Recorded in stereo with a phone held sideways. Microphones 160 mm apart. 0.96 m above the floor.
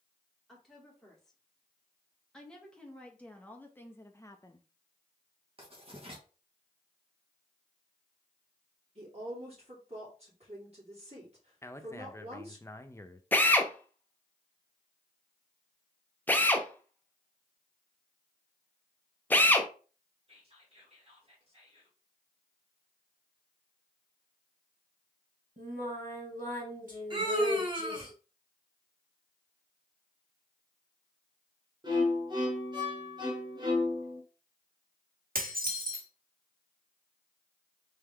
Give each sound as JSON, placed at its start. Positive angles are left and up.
{"t": 0.5, "sound": "a woman speaking", "side_deg": 0, "distance_m": 2.5}
{"t": 5.6, "sound": "writing", "side_deg": -40, "distance_m": 1.8}
{"t": 8.9, "sound": "a woman speaking", "side_deg": -45, "distance_m": 3.0}
{"t": 11.6, "sound": "a man speaking", "side_deg": 15, "distance_m": 0.5}
{"t": 13.3, "sound": "a drill", "side_deg": 10, "distance_m": 0.6}
{"t": 20.3, "sound": "whispering", "side_deg": -40, "distance_m": 2.5}
{"t": 25.6, "sound": "singing", "side_deg": -60, "distance_m": 3.0}
{"t": 27.1, "sound": "a scream", "side_deg": -30, "distance_m": 1.5}
{"t": 31.8, "sound": "a violin", "side_deg": -30, "distance_m": 1.5}
{"t": 35.4, "sound": "dishes clattering", "side_deg": -70, "distance_m": 1.3}